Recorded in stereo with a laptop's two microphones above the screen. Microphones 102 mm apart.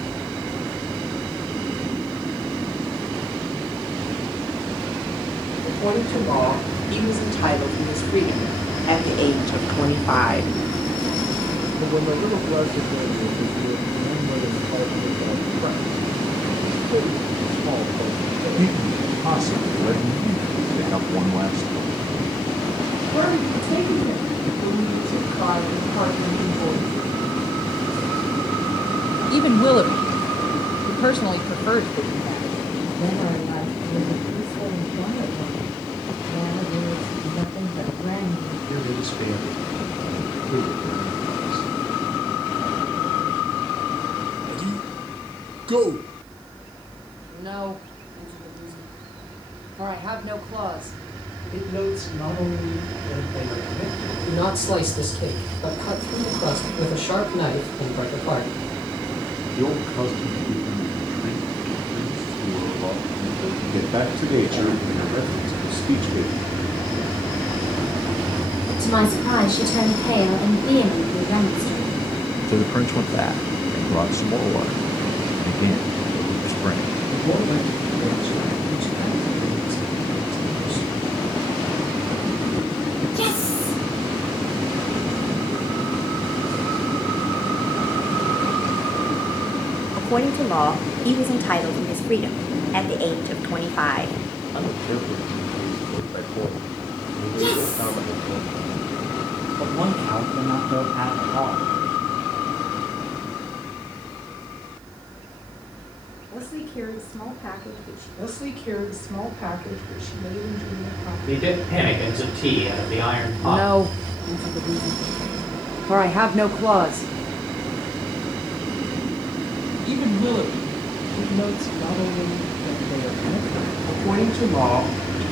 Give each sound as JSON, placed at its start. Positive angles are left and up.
{"t": 5.6, "sound": "a woman speaking", "side_deg": 75, "distance_m": 3.5}
{"t": 11.8, "sound": "a man speaking", "side_deg": -65, "distance_m": 0.7}
{"t": 18.6, "sound": "a man speaking", "side_deg": -35, "distance_m": 1.0}
{"t": 23.1, "sound": "a woman speaking", "side_deg": 80, "distance_m": 5.5}
{"t": 29.3, "sound": "a woman speaking", "side_deg": 50, "distance_m": 0.6}
{"t": 33.0, "sound": "a woman speaking", "side_deg": 50, "distance_m": 1.2}
{"t": 38.7, "sound": "a man speaking", "side_deg": 55, "distance_m": 2.0}
{"t": 44.5, "sound": "a man speaking", "side_deg": -60, "distance_m": 1.0}
{"t": 47.3, "sound": "a woman speaking", "side_deg": -50, "distance_m": 1.4}
{"t": 51.5, "sound": "a man speaking", "side_deg": 15, "distance_m": 4.0}
{"t": 54.3, "sound": "a man speaking", "side_deg": 65, "distance_m": 2.5}
{"t": 59.6, "sound": "a man speaking", "side_deg": -5, "distance_m": 1.6}
{"t": 63.7, "sound": "a man speaking", "side_deg": -55, "distance_m": 1.3}
{"t": 68.8, "sound": "a woman speaking", "side_deg": 40, "distance_m": 3.0}
{"t": 72.5, "sound": "a man speaking", "side_deg": 30, "distance_m": 0.6}
{"t": 77.1, "sound": "a man speaking", "side_deg": 65, "distance_m": 4.0}
{"t": 83.1, "sound": "a woman speaking", "side_deg": 85, "distance_m": 2.0}
{"t": 90.0, "sound": "a woman speaking", "side_deg": 20, "distance_m": 1.2}
{"t": 94.5, "sound": "a man speaking", "side_deg": 55, "distance_m": 1.1}
{"t": 97.4, "sound": "a woman speaking", "side_deg": 60, "distance_m": 2.5}
{"t": 99.6, "sound": "a man speaking", "side_deg": -35, "distance_m": 1.2}
{"t": 106.3, "sound": "a woman speaking", "side_deg": 20, "distance_m": 2.0}
{"t": 108.2, "sound": "a woman speaking", "side_deg": 10, "distance_m": 4.0}
{"t": 111.3, "sound": "a man speaking", "side_deg": -5, "distance_m": 3.0}
{"t": 113.4, "sound": "a woman speaking", "side_deg": -20, "distance_m": 0.7}
{"t": 119.8, "sound": "a woman speaking", "side_deg": -65, "distance_m": 1.9}
{"t": 121.2, "sound": "a man speaking", "side_deg": 40, "distance_m": 0.9}
{"t": 123.9, "sound": "a woman speaking", "side_deg": 10, "distance_m": 2.5}